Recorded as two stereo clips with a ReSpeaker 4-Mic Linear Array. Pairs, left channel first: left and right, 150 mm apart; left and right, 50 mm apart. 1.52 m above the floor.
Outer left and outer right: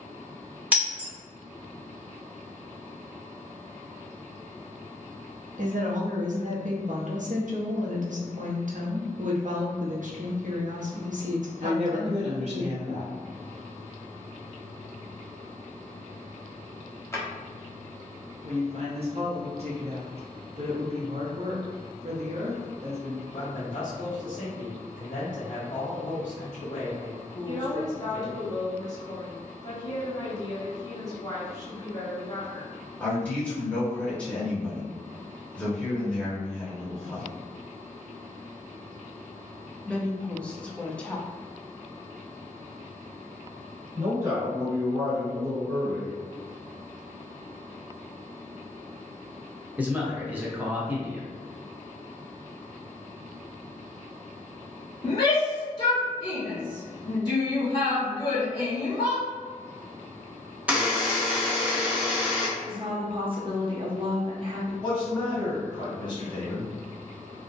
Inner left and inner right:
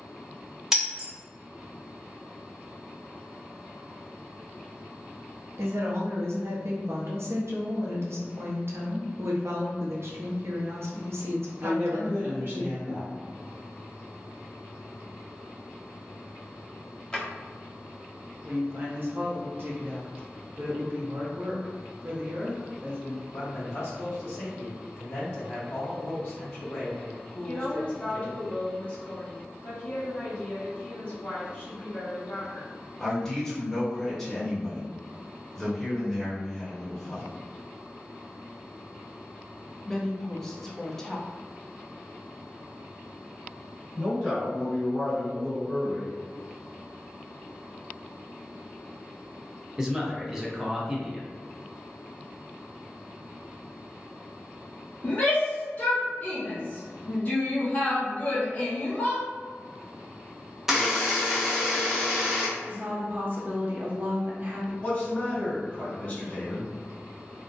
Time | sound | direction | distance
0.7 | breaking glass | 10° right (ahead or behind) | 0.9 m
5.6 | a woman speaking | 65° right (ahead or behind) | 0.6 m
11.6 | a woman speaking | 50° right (ahead or behind) | 0.7 m
17.1 | a drawer | 20° left (ahead or behind) | 0.6 m
18.4 | a woman speaking | 50° right (ahead or behind) | 0.7 m
23.3 | a man speaking | 50° left (ahead or behind) | 0.9 m
27.4 | a woman speaking | 25° left (ahead or behind) | 1.2 m
33.0 | a man speaking | 10° left (ahead or behind) | 1.1 m
39.9 | a woman speaking | 10° left (ahead or behind) | 0.5 m
44.0 | a man speaking | 15° right (ahead or behind) | 1.0 m
49.8 | a man speaking | 10° right (ahead or behind) | 0.7 m
55.0 | a shout | 30° left (ahead or behind) | 1.1 m
60.7 | a buzzer | 10° right (ahead or behind) | 0.7 m
62.6 | a woman speaking | 40° right (ahead or behind) | 0.7 m
64.8 | a man speaking | 30° left (ahead or behind) | 1.4 m